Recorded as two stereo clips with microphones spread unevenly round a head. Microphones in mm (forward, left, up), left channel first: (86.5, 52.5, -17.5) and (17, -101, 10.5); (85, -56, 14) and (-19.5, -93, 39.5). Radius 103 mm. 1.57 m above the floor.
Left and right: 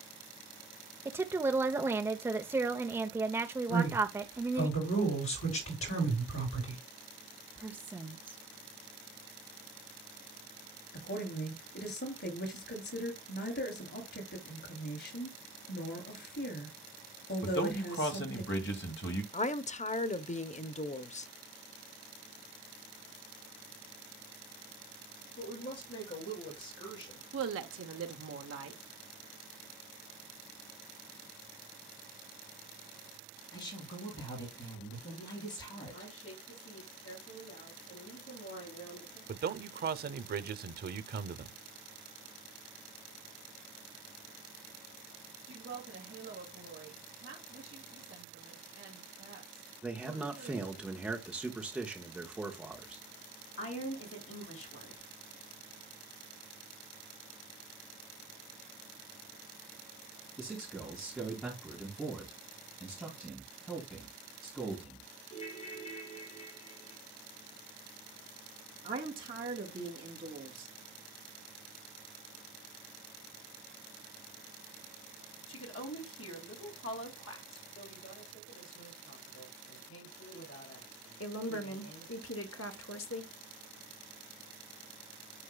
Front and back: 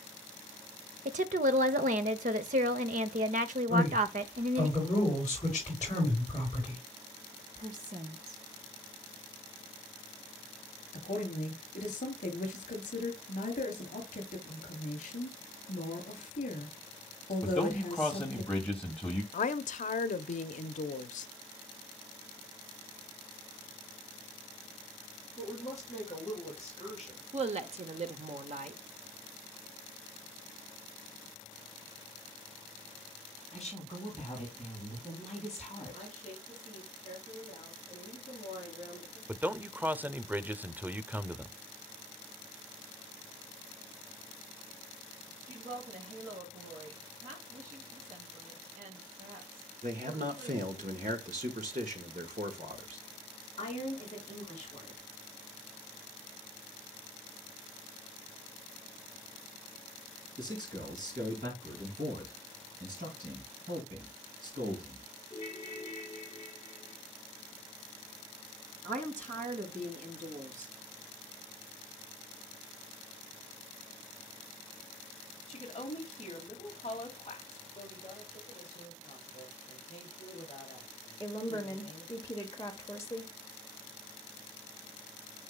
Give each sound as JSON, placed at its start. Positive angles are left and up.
{"t": 1.1, "sound": "a woman speaking", "azimuth_deg": 165, "distance_m": 0.7}
{"t": 3.7, "sound": "a man speaking", "azimuth_deg": 95, "distance_m": 7.0}
{"t": 7.5, "sound": "a woman speaking", "azimuth_deg": 165, "distance_m": 1.0}
{"t": 10.9, "sound": "a woman speaking", "azimuth_deg": 45, "distance_m": 3.0}
{"t": 17.4, "sound": "a man speaking", "azimuth_deg": 100, "distance_m": 1.3}
{"t": 19.3, "sound": "a woman speaking", "azimuth_deg": 15, "distance_m": 0.7}
{"t": 25.4, "sound": "a woman speaking", "azimuth_deg": 105, "distance_m": 5.5}
{"t": 27.3, "sound": "a woman speaking", "azimuth_deg": -130, "distance_m": 0.8}
{"t": 33.5, "sound": "a woman speaking", "azimuth_deg": 110, "distance_m": 5.5}
{"t": 35.9, "sound": "a woman speaking", "azimuth_deg": 100, "distance_m": 6.5}
{"t": 39.3, "sound": "a man speaking", "azimuth_deg": -80, "distance_m": 0.7}
{"t": 45.5, "sound": "a woman speaking", "azimuth_deg": -160, "distance_m": 2.0}
{"t": 49.8, "sound": "a man speaking", "azimuth_deg": 160, "distance_m": 1.1}
{"t": 53.6, "sound": "a woman speaking", "azimuth_deg": 90, "distance_m": 6.5}
{"t": 60.4, "sound": "a man speaking", "azimuth_deg": 155, "distance_m": 2.5}
{"t": 65.3, "sound": "a ringtone", "azimuth_deg": 95, "distance_m": 7.0}
{"t": 68.8, "sound": "a woman speaking", "azimuth_deg": -165, "distance_m": 2.5}
{"t": 75.5, "sound": "a woman speaking", "azimuth_deg": 85, "distance_m": 2.0}
{"t": 77.7, "sound": "a man speaking", "azimuth_deg": 80, "distance_m": 6.0}
{"t": 81.2, "sound": "a woman speaking", "azimuth_deg": 95, "distance_m": 1.1}